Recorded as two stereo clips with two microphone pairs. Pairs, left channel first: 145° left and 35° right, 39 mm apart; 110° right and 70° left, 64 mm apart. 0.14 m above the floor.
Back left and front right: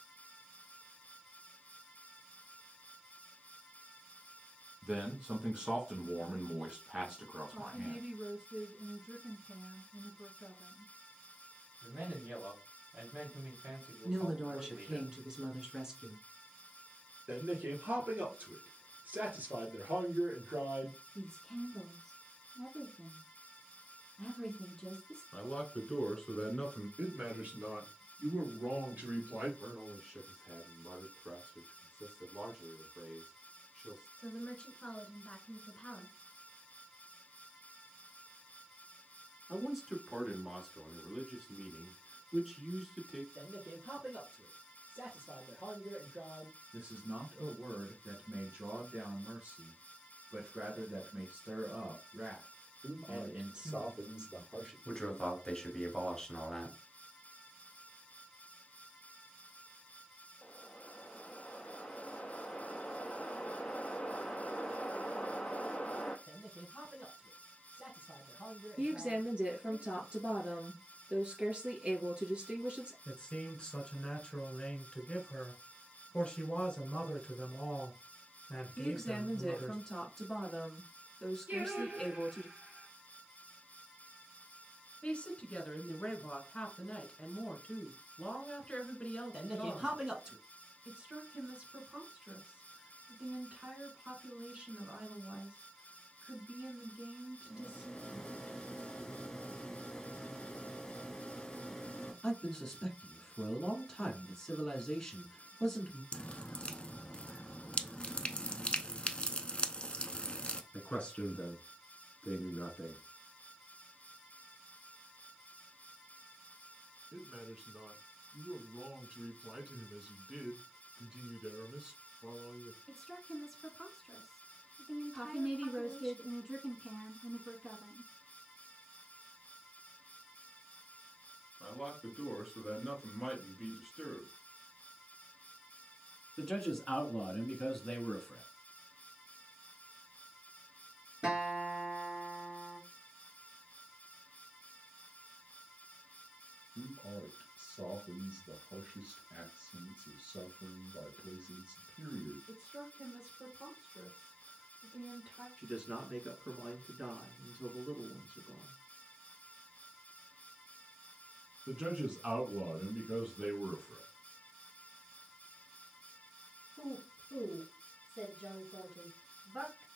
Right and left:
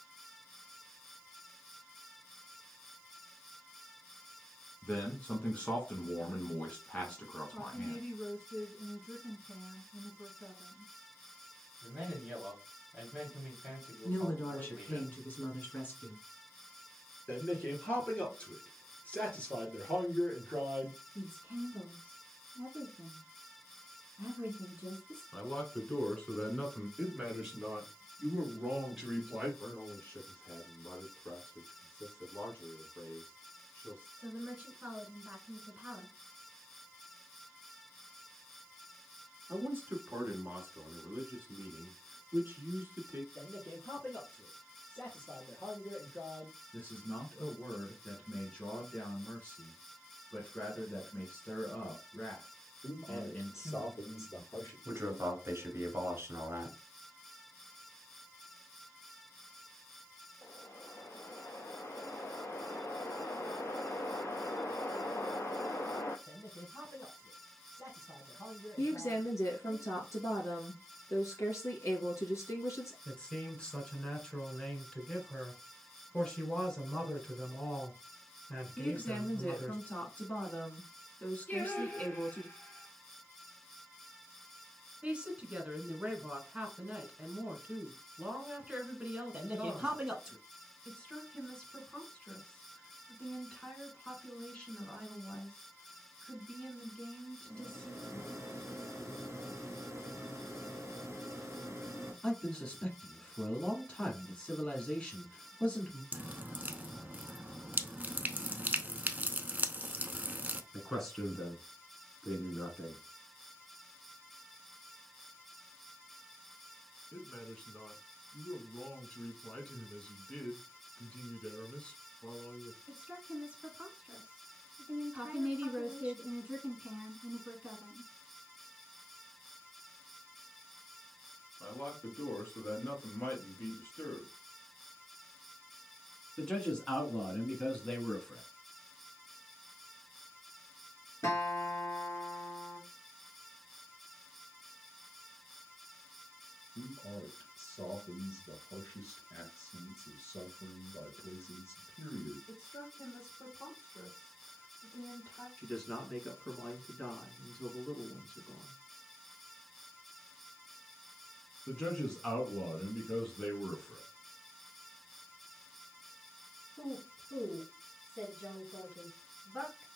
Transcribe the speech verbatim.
Then something soft and warm and moist passed across my hand. May be roasted in a dripping pan in a brick oven. The man in yellow, as men whom he fancied will Nilfgaardshire came to his mother's rescue. Then they came hopping up to it, satisfied their hunger, and cried, "These candles, everything, everything just the same." I locked the door so that nothing... It matters not. You were wrong to reply. Bern only shook his head and muttered threats which consisted largely of the phrase, "She'll..." So the merchant followed him back into the palace. I once took part in Moscow in a religious meeting which used to take... Then they came hopping up to it, satisfied their hunger, and cried, "This is not a word that may draw down mercy, but rather that may stir up wrath." Whom and it softens the harsh... Woodrow thought they should be abolished and all that. Then they came hopping up to it, satisfied their hunger. He examined it from top to bottom, though scarcely able to distinguish its... It seemed such a natural name to give her, for she was a mother to them all, and he examined it from top to bottom, though scarcely able to... They sit together in the Rehbock half the night, and more too, long after everybody else is gone. Then they came hopping up to it. It struck him as preposterous that the entire population of Edelweiss could be in the game to deceive him. I've been suspecting for a long time that civilization wasn't... I questioned them. They knew nothing. It matters not. You were wrong to reply to him as you did, continued Aramis, following with... It struck him as preposterous. The entire coffee may be roasted in a dripping pan in a brick oven. I locked the door so that nothing might be disturbed. The judges outlawed him because they were afraid. Whom art softens the harshest accents of suffering by placing superior. It struck him as preposterous. The entire... She does not make up her mind to die until the little ones are gone. The judges outlawed him because they were afraid. Pooh, pooh, said John Thornton. Buck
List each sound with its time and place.
4.8 s a man speaking: 70° right, 1.1 m
7.5 s a woman speaking: 45° right, 1.1 m
11.8 s a man speaking: 25° right, 2.5 m
14.0 s a woman speaking: 95° right, 1.7 m
17.3 s a man speaking: 45° right, 2.0 m
21.1 s a woman speaking: 85° left, 1.9 m
25.3 s a man speaking: 165° right, 1.5 m
27.0 s a man speaking: 15° right, 2.0 m
29.6 s a man speaking: 80° right, 1.5 m
34.2 s a woman speaking: 120° left, 1.3 m
39.5 s a man speaking: 40° left, 1.5 m
43.4 s a man speaking: 50° right, 1.9 m
46.7 s a man speaking: 55° right, 1.6 m
52.8 s a man speaking: 95° right, 2.5 m
54.9 s a man speaking: 70° left, 1.7 m
60.4 s a whoosh: 150° right, 0.7 m
66.3 s a man speaking: 90° right, 3 m
68.8 s a woman speaking: 90° right, 2.0 m
73.0 s a man speaking: 165° right, 1.6 m
78.8 s a woman speaking: 140° right, 1.2 m
81.5 s singing: 50° right, 1.8 m
85.0 s a woman speaking: 125° left, 1.2 m
89.3 s a man speaking: 5° left, 1.1 m
90.8 s a woman speaking: 45° right, 1.6 m
97.4 s a rattle: 80° left, 1.6 m
102.2 s a man speaking: 155° right, 1.3 m
106.1 s dripping: 110° left, 0.5 m
110.7 s a man speaking: 175° left, 1.8 m
117.1 s a man speaking: 65° right, 1.2 m
122.9 s a woman speaking: 75° left, 1.0 m
125.1 s a woman speaking: 10° left, 1.3 m
131.6 s a man speaking: 115° right, 2 m
136.4 s a man speaking: 145° right, 1.1 m
141.2 s a guitar: 95° right, 2.5 m
146.8 s a man speaking: 75° right, 2.5 m
152.5 s a woman speaking: 70° right, 2.5 m
155.6 s a man speaking: 40° right, 1.9 m
161.7 s a man speaking: 40° right, 1.5 m
166.8 s a woman speaking: 50° right, 1.7 m